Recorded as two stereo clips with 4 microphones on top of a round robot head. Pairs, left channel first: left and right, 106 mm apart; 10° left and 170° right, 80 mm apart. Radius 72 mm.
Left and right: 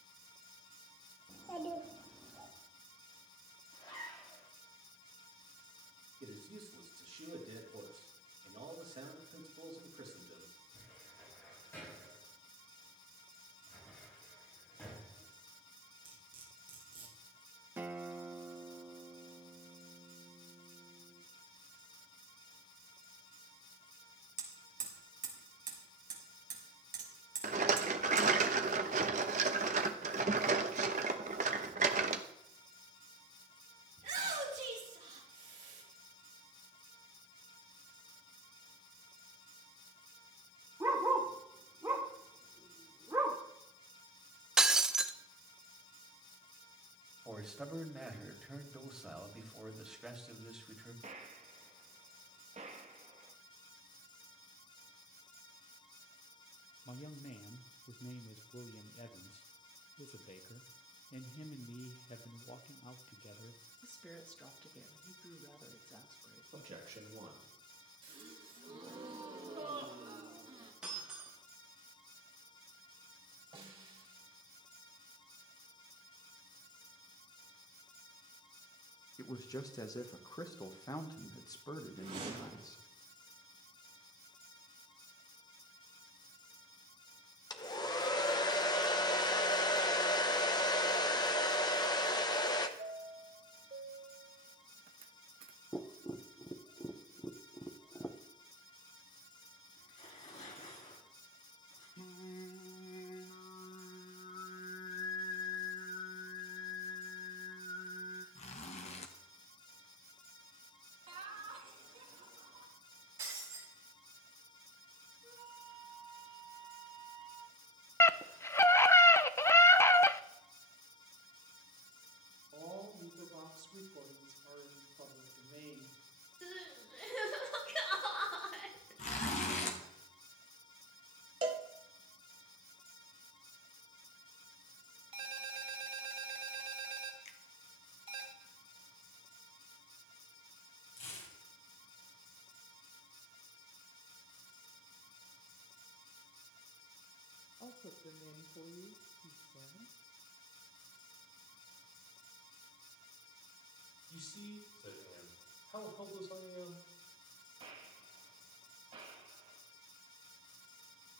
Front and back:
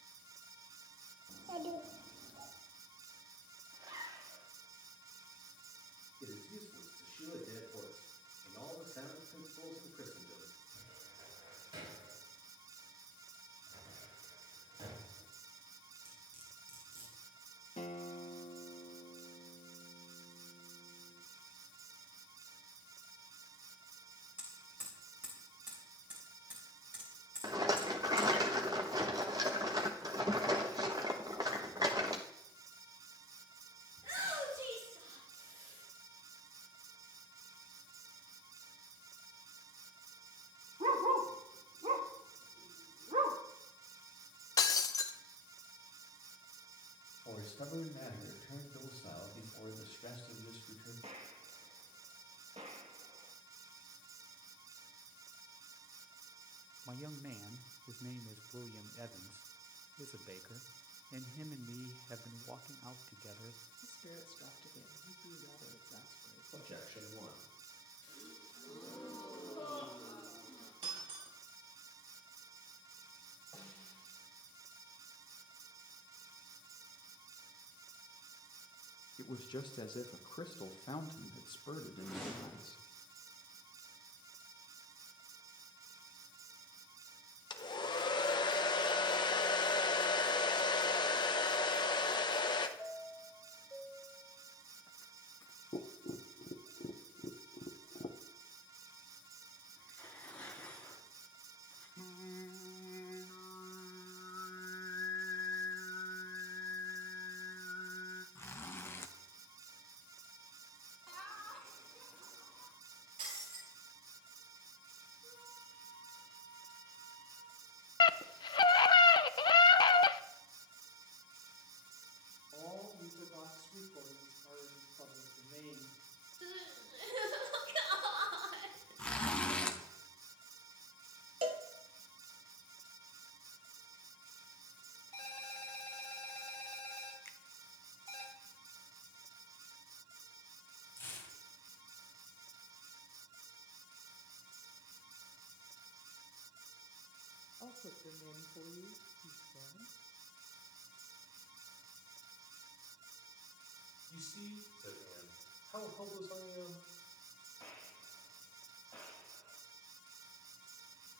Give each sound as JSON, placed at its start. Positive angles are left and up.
{"t": 1.3, "sound": "a child speaking", "azimuth_deg": 155, "distance_m": 1.3}
{"t": 3.7, "sound": "a zipper", "azimuth_deg": 150, "distance_m": 2.0}
{"t": 6.2, "sound": "a man speaking", "azimuth_deg": -70, "distance_m": 3.5}
{"t": 10.7, "sound": "a cupboard door", "azimuth_deg": 165, "distance_m": 5.5}
{"t": 16.1, "sound": "cutlery clinking", "azimuth_deg": -145, "distance_m": 2.5}
{"t": 17.8, "sound": "a guitar", "azimuth_deg": -20, "distance_m": 0.8}
{"t": 24.4, "sound": "hammering", "azimuth_deg": -95, "distance_m": 3.5}
{"t": 27.4, "sound": "a rattle", "azimuth_deg": -110, "distance_m": 0.8}
{"t": 34.0, "sound": "a shout", "azimuth_deg": -110, "distance_m": 4.0}
{"t": 40.8, "sound": "a dog barking", "azimuth_deg": -160, "distance_m": 1.6}
{"t": 44.6, "sound": "breaking glass", "azimuth_deg": -10, "distance_m": 0.6}
{"t": 47.2, "sound": "a man speaking", "azimuth_deg": -5, "distance_m": 2.5}
{"t": 51.0, "sound": "a gunshot", "azimuth_deg": -130, "distance_m": 1.0}
{"t": 56.9, "sound": "a man speaking", "azimuth_deg": 130, "distance_m": 0.9}
{"t": 63.8, "sound": "a woman speaking", "azimuth_deg": 15, "distance_m": 1.5}
{"t": 66.5, "sound": "a man speaking", "azimuth_deg": -125, "distance_m": 3.5}
{"t": 68.0, "sound": "a gasp", "azimuth_deg": -50, "distance_m": 2.0}
{"t": 70.8, "sound": "breaking glass", "azimuth_deg": -170, "distance_m": 5.0}
{"t": 73.5, "sound": "a snare drum", "azimuth_deg": -55, "distance_m": 3.5}
{"t": 79.2, "sound": "a man speaking", "azimuth_deg": 35, "distance_m": 1.5}
{"t": 82.0, "sound": "a whoosh", "azimuth_deg": -80, "distance_m": 4.5}
{"t": 87.5, "sound": "a hair dryer", "azimuth_deg": 40, "distance_m": 1.1}
{"t": 92.8, "sound": "a chime", "azimuth_deg": -60, "distance_m": 0.7}
{"t": 95.7, "sound": "tapping", "azimuth_deg": 20, "distance_m": 0.9}
{"t": 99.8, "sound": "tearing paper", "azimuth_deg": 80, "distance_m": 6.5}
{"t": 102.0, "sound": "singing", "azimuth_deg": 60, "distance_m": 1.2}
{"t": 108.3, "sound": "a zipper", "azimuth_deg": 70, "distance_m": 1.3}
{"t": 111.1, "sound": "laughter", "azimuth_deg": -80, "distance_m": 4.0}
{"t": 113.2, "sound": "breaking glass", "azimuth_deg": -155, "distance_m": 9.5}
{"t": 115.2, "sound": "a flute", "azimuth_deg": -150, "distance_m": 2.5}
{"t": 118.0, "sound": "a scream", "azimuth_deg": 25, "distance_m": 0.6}
{"t": 122.5, "sound": "a woman speaking", "azimuth_deg": -80, "distance_m": 3.5}
{"t": 126.4, "sound": "crying", "azimuth_deg": 175, "distance_m": 2.0}
{"t": 129.0, "sound": "a zipper", "azimuth_deg": 85, "distance_m": 1.8}
{"t": 131.4, "sound": "a cowbell", "azimuth_deg": -145, "distance_m": 1.2}
{"t": 135.1, "sound": "a ringtone", "azimuth_deg": -60, "distance_m": 3.0}
{"t": 137.2, "sound": "a finger snap", "azimuth_deg": 70, "distance_m": 1.0}
{"t": 141.0, "sound": "tearing paper", "azimuth_deg": 70, "distance_m": 3.5}
{"t": 147.6, "sound": "a woman speaking", "azimuth_deg": 55, "distance_m": 1.1}
{"t": 154.1, "sound": "a man speaking", "azimuth_deg": 55, "distance_m": 5.5}
{"t": 157.6, "sound": "a gunshot", "azimuth_deg": -60, "distance_m": 4.0}